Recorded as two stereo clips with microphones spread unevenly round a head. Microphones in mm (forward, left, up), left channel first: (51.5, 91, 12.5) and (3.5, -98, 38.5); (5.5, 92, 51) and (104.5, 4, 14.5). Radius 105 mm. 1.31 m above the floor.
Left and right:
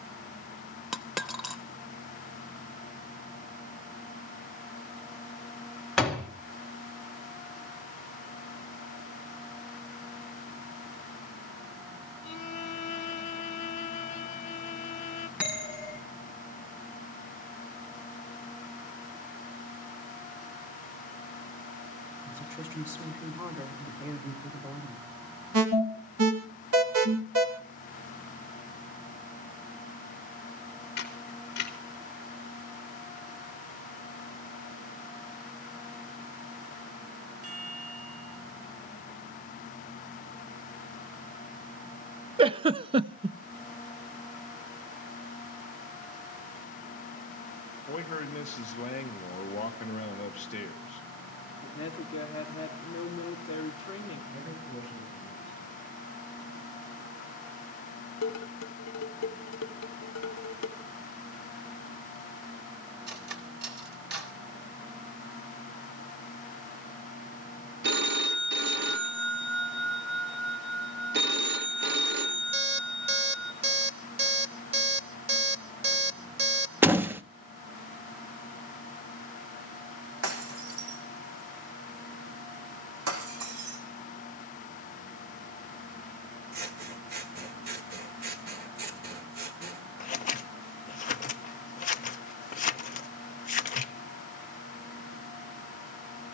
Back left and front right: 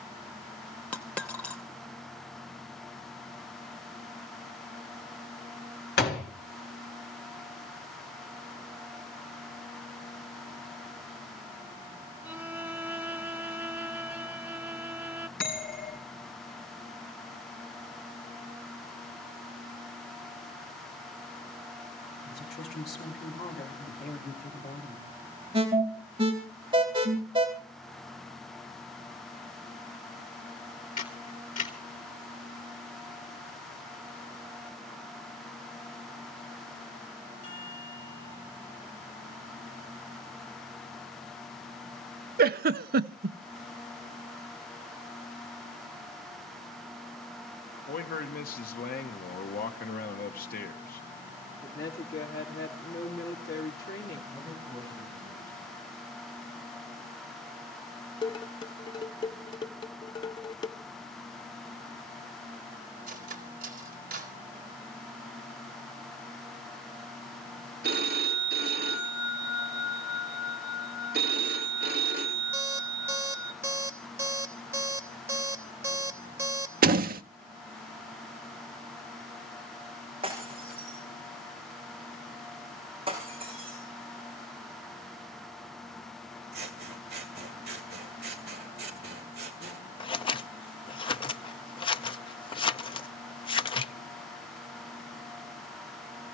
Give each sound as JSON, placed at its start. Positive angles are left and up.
{"t": 0.9, "sound": "a dropped coin", "azimuth_deg": 180, "distance_m": 0.6}
{"t": 6.0, "sound": "a door slam", "azimuth_deg": 165, "distance_m": 2.0}
{"t": 12.2, "sound": "a violin", "azimuth_deg": 60, "distance_m": 1.0}
{"t": 15.4, "sound": "a bell", "azimuth_deg": 170, "distance_m": 7.0}
{"t": 22.2, "sound": "a woman speaking", "azimuth_deg": 175, "distance_m": 4.5}
{"t": 25.5, "sound": "an alarm", "azimuth_deg": -105, "distance_m": 3.5}
{"t": 31.0, "sound": "a camera shutter", "azimuth_deg": 120, "distance_m": 3.5}
{"t": 37.4, "sound": "a chime", "azimuth_deg": -160, "distance_m": 2.5}
{"t": 42.4, "sound": "a giggle", "azimuth_deg": -40, "distance_m": 0.5}
{"t": 47.9, "sound": "a man speaking", "azimuth_deg": 130, "distance_m": 1.8}
{"t": 51.6, "sound": "a woman speaking", "azimuth_deg": 140, "distance_m": 4.0}
{"t": 54.3, "sound": "a man speaking", "azimuth_deg": -140, "distance_m": 7.5}
{"t": 58.2, "sound": "dishes clattering", "azimuth_deg": 90, "distance_m": 0.9}
{"t": 63.1, "sound": "cutlery clinking", "azimuth_deg": -70, "distance_m": 3.0}
{"t": 67.8, "sound": "a phone ringing", "azimuth_deg": -75, "distance_m": 1.3}
{"t": 72.5, "sound": "an alarm clock", "azimuth_deg": -130, "distance_m": 0.7}
{"t": 76.8, "sound": "a door slam", "azimuth_deg": -25, "distance_m": 0.7}
{"t": 80.2, "sound": "breaking glass", "azimuth_deg": -115, "distance_m": 4.0}
{"t": 86.5, "sound": "scissors", "azimuth_deg": -75, "distance_m": 1.8}
{"t": 90.0, "sound": "scissors", "azimuth_deg": 80, "distance_m": 0.7}